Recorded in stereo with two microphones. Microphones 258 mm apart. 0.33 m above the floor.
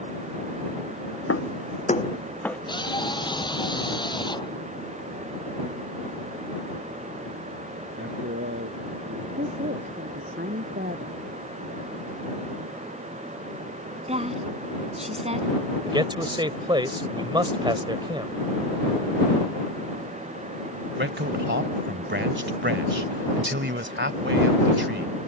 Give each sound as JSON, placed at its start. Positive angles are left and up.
{"t": 1.3, "sound": "footsteps", "side_deg": 60}
{"t": 2.7, "sound": "a scream", "side_deg": 15}
{"t": 8.0, "sound": "a man speaking", "side_deg": -50}
{"t": 9.4, "sound": "a woman speaking", "side_deg": -40}
{"t": 14.1, "sound": "a woman speaking", "side_deg": -25}
{"t": 15.9, "sound": "a man speaking", "side_deg": -20}
{"t": 21.0, "sound": "a man speaking", "side_deg": -45}